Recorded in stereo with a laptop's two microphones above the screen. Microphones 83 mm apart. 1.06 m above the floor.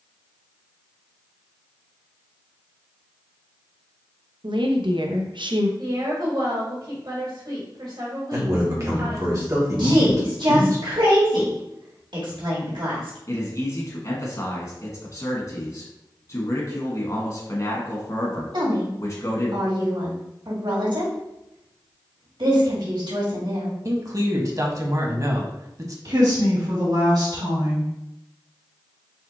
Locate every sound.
4.4 s a woman speaking: 80° right, 0.6 m
5.8 s a woman speaking: 75° right (ahead or behind), 2 m
8.3 s a man speaking: 40° right (ahead or behind), 1.1 m
9.8 s a woman speaking: 80° right, 1.8 m
13.3 s a man speaking: 45° left (ahead or behind), 1.6 m
18.5 s a woman speaking: 75° right (ahead or behind), 2 m
23.9 s a man speaking: 45° right (ahead or behind), 1.1 m
26.1 s a woman speaking: 60° right (ahead or behind), 2.5 m